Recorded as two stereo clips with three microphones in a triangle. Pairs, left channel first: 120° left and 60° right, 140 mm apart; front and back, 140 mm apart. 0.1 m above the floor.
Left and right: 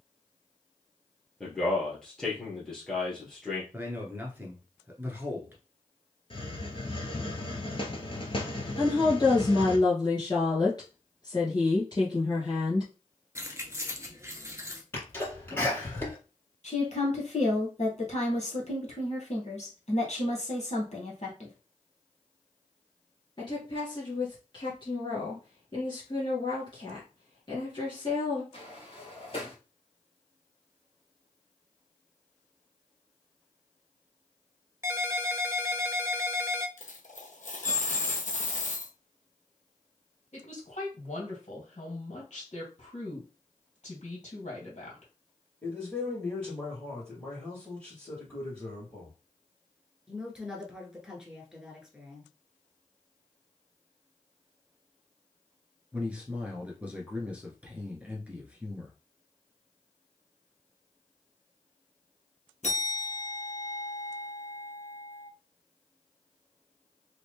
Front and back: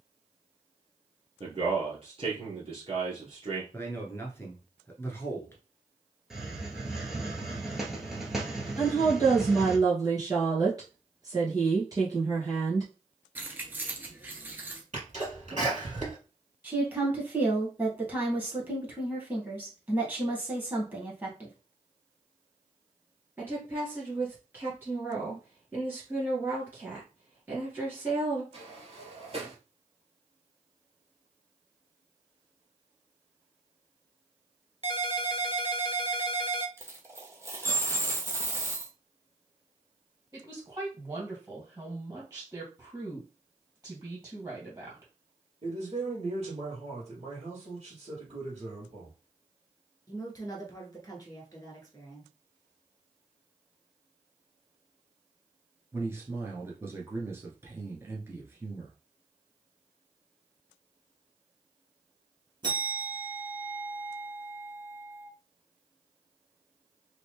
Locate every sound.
1.4 s a man speaking: 155° right, 1.8 m
3.7 s a man speaking: 25° right, 1.2 m
6.3 s a hiss: 95° left, 1.1 m
8.8 s a woman speaking: 145° left, 1.8 m
13.3 s keys jangling: 115° right, 0.9 m
14.9 s a sneeze: 170° right, 3 m
16.6 s a woman speaking: 105° left, 2 m
23.4 s a woman speaking: 120° left, 1.7 m
28.5 s a sliding door: 155° left, 2 m
34.8 s a ringtone: 5° right, 0.5 m
36.8 s a dropped coin: 110° left, 1.0 m
40.3 s a woman speaking: 115° left, 2.5 m
45.6 s a man speaking: 170° right, 2.5 m
50.1 s a woman speaking: 20° left, 1.4 m
55.9 s a man speaking: 130° right, 1.2 m
62.6 s a bell: 130° left, 1.6 m